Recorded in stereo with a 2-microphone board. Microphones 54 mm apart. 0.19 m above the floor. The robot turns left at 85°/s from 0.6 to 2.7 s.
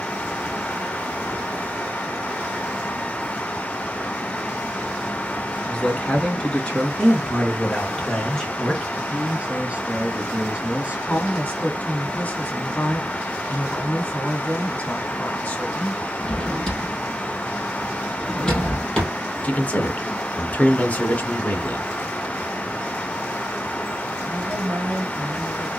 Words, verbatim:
It's like having to determine party without pledge. What means is that it is most common as thirteen pieces in five, and only four of them talk about certain to consider. Turned on Sir Richmond Radio.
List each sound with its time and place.
5.7 s a man speaking: 20° left (ahead or behind), 2.5 m
7.0 s a man speaking: 10° left (ahead or behind), 2 m
8.9 s a man speaking: 25° right (ahead or behind), 3 m
11.1 s a woman speaking: 30° left (ahead or behind), 2 m
16.2 s a drawer: 15° left (ahead or behind), 2 m
19.4 s a man speaking: 30° left (ahead or behind), 1.2 m
24.3 s a woman speaking: 15° right (ahead or behind), 2.5 m